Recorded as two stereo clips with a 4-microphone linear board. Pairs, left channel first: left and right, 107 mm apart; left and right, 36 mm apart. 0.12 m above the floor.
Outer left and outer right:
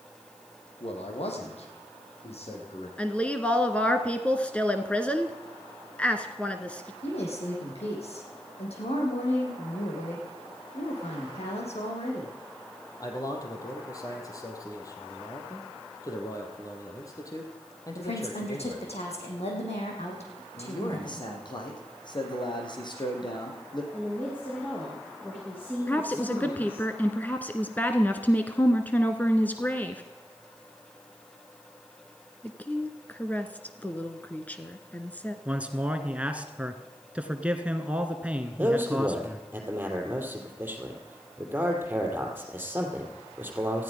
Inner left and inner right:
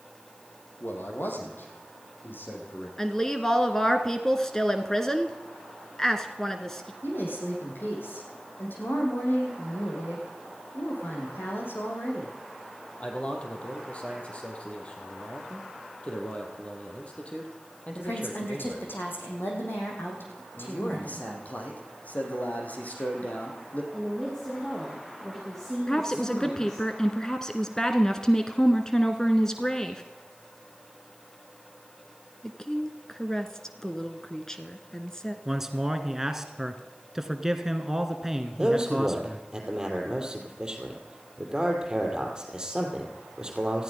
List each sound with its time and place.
0.8 s a man speaking: 70° left (ahead or behind), 4 m
3.0 s a woman speaking: 10° left (ahead or behind), 1.2 m
7.0 s a woman speaking: 75° left (ahead or behind), 6 m
13.0 s a man speaking: 30° left (ahead or behind), 3 m
17.9 s a woman speaking: 75° left (ahead or behind), 5.5 m
20.6 s a man speaking: 45° left (ahead or behind), 4 m
23.9 s a woman speaking: 20° left (ahead or behind), 6 m
25.9 s a woman speaking: 15° left (ahead or behind), 1.1 m
32.4 s a woman speaking: 15° left (ahead or behind), 1.3 m
35.5 s a man speaking: 10° right (ahead or behind), 1.4 m
38.6 s a man speaking: 20° right (ahead or behind), 3 m